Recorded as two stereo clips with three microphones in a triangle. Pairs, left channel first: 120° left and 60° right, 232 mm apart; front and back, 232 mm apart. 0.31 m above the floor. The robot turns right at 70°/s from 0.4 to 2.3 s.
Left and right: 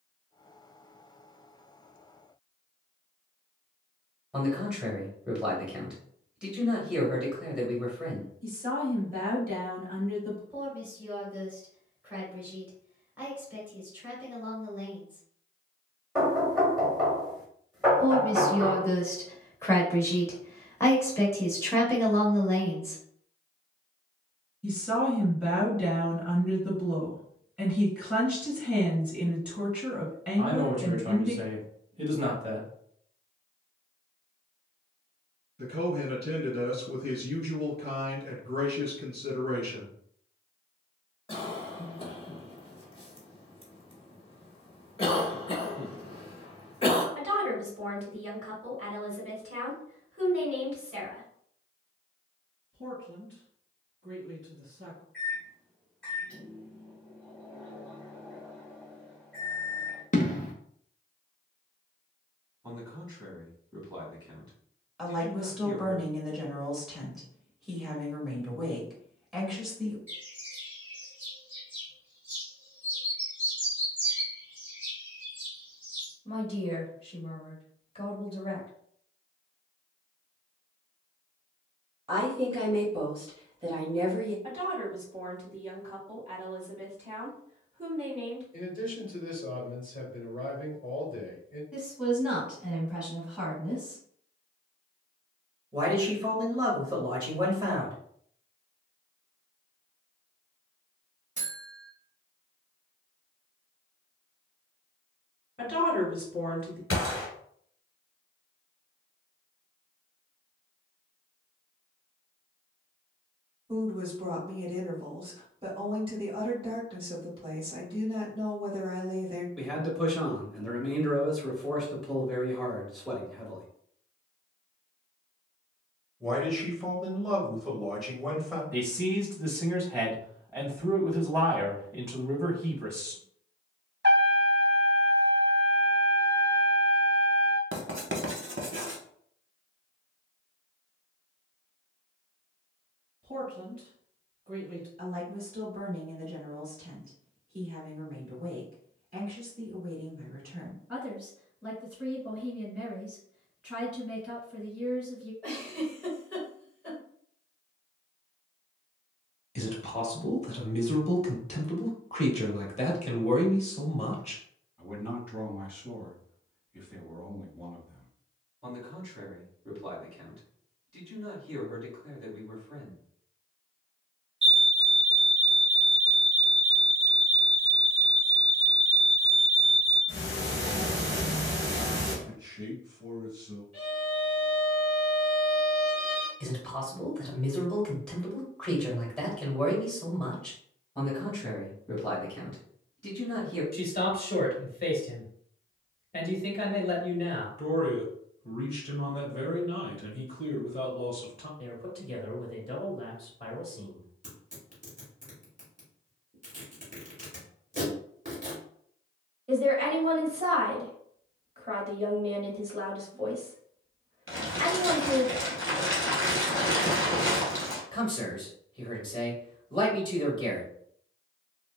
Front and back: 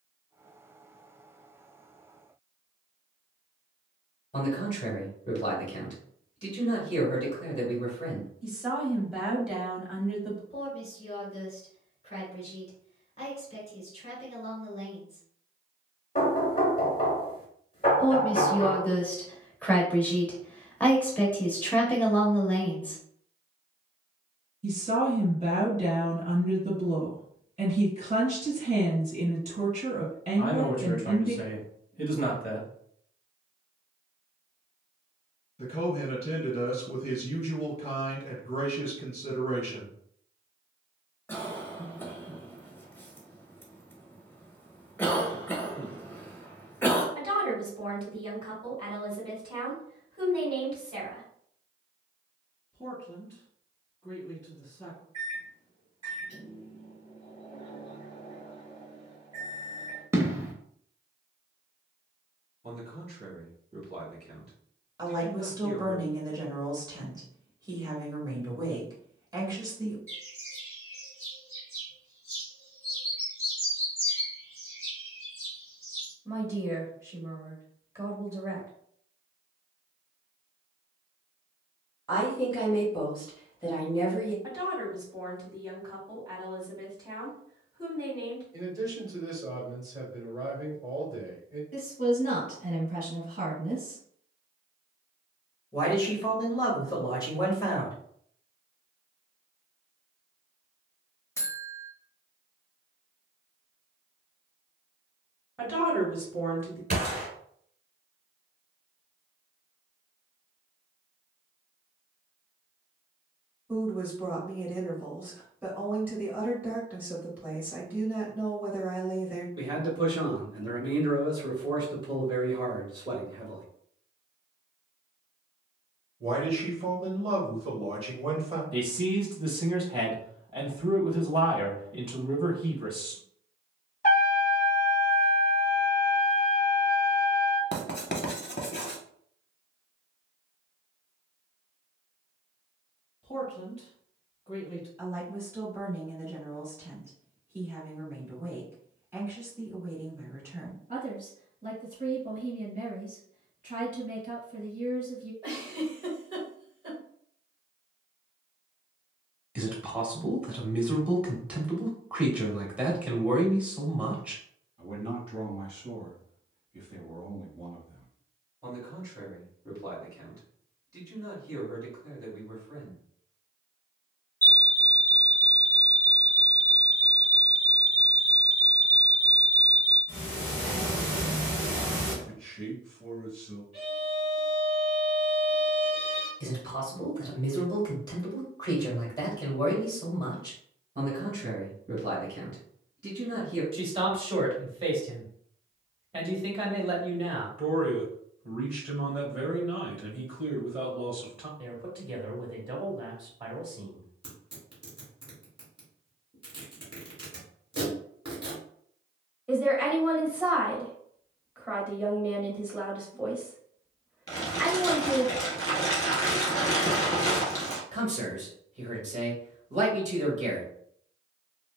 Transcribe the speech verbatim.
"On the contrary," replied the Count, "did you not hear her declare that we were friends?" He saw him bow down under the. "Poor Monsieur Auguste!" cried Brigitte. "I expect he is tramping along the lanes." "Poor Monsieur Auguste!" cried Brigitte. "I expect he is tramping along the lanes." He saw him bow down under the blow, and he clenched his hands in a torture of anger. I know what you are trying to say. It is not that. The Kohen attended us with his usual kind and gracious consideration. A daughter was born to the young couple at Elizabethtown, whom they named Sarah. Portland, greatly to the south. "On the contrary," replied the Count. A light was still burning in the general's tent, he having remained awake, anxiously. "My dear," she murmured, "God will direct." "I think I may boast that I never yet..." A daughter was born to the young couple at Elizabethtown, whom they named. In addition to this, oddments have been arriving all day. In... This was not an impression of hardness. Why did she fall in love with the lodging when found? A daughter was born to the... Food was brought me at intervals, but owing to the utter darkness of the place, I do not know whether I lay there. We had to push on, and the remainder of us were forced to pull very hard, sweating heavily. Why did she fall in love with the lodging when found? They seized the singer's head and threw it with his lyre into the river Hebrus. Portland, greatly. A light was still burning in the general's tent, he having remained awake, anxiously awaiting my return. Others, like the three Bohemian Marys, tried to make up for the years of youth. Is it possible that a miserable, contemptible creature like that can worry me so much? I would not draw my sword if there were only one of them. On the contrary, replied the Count, did you not hear her declare that we were friends? Shape for itself. Is it possible that a miserable, contemptible creature like that can worry me so much? On the contrary, replied the Count, did you not hear... She stopped short and faced him. And do you think I may let you now? Doria reached him on that very night, and he cleared without loss of time. They are put together with a double-lap spiral seam. Is there anyone inside? Cried the young man in his loudest voice. Anyone who... Come, sirs, he heard him say, light me to their garret.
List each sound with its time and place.
4.3 s a man speaking: 25° left, 1.3 m
8.4 s a woman speaking: 95° right, 1.4 m
10.5 s a woman speaking: 15° left, 1.7 m
16.1 s knocking: 30° left, 1.2 m
18.0 s a woman speaking: 70° left, 0.9 m
24.6 s a woman speaking: 140° right, 1.8 m
30.4 s a man speaking: 15° right, 1.1 m
35.6 s a man speaking: 50° right, 1.3 m
41.3 s a cough: 75° left, 1.0 m
47.1 s a woman speaking: 115° right, 1.9 m
52.7 s a man speaking: 75° right, 1.9 m
55.1 s a microwave: 35° left, 1.4 m
60.1 s an explosion: 110° left, 0.5 m
62.6 s a man speaking: 130° right, 1.9 m
65.0 s a woman speaking: 145° right, 1.1 m
70.1 s a bird: 15° left, 1.5 m
76.2 s a woman speaking: 120° left, 1.0 m
82.1 s a woman speaking: 40° right, 1.5 m
84.4 s a woman speaking: 110° right, 1.7 m
88.5 s a man speaking: 120° left, 1.1 m
91.7 s a woman speaking: 145° right, 1.4 m
95.7 s a man speaking: 35° right, 1.3 m
101.4 s a buzzer: 70° right, 0.9 m
105.6 s a woman speaking: 105° left, 1.4 m
106.9 s a gunshot: 130° left, 0.9 m
113.7 s a woman speaking: 105° right, 1.6 m
119.6 s a man speaking: 155° right, 0.9 m
126.2 s a man speaking: 150° right, 1.1 m
128.7 s a man speaking: 130° right, 1.7 m
134.0 s a trumpet: 50° right, 0.6 m
137.7 s writing: 35° right, 0.6 m
143.2 s a man speaking: 45° right, 1.3 m
145.0 s a woman speaking: 100° right, 1.8 m
150.9 s a woman speaking: 140° right, 1.7 m
155.4 s a giggle: 170° right, 1.3 m
159.6 s a man speaking: 100° left, 1.0 m
164.8 s a man speaking: 135° right, 1.9 m
168.6 s a man speaking: 110° right, 1.9 m
174.4 s a fire alarm: 70° right, 1.9 m
180.1 s ticking: 80° right, 1.4 m
182.2 s a man speaking: 80° right, 0.9 m
183.7 s a violin: 120° right, 1.7 m
186.4 s a man speaking: 40° left, 1.5 m
190.9 s a man speaking: 170° right, 1.3 m
193.7 s a man speaking: 130° left, 1.1 m
197.6 s a man speaking: 105° left, 1.5 m
201.6 s a man speaking: 140° left, 1.2 m
204.2 s tearing paper: 115° right, 1.6 m
209.5 s a woman speaking: 100° right, 1.2 m
214.3 s crumpling: 75° right, 1.6 m
217.9 s a man speaking: 165° left, 1.1 m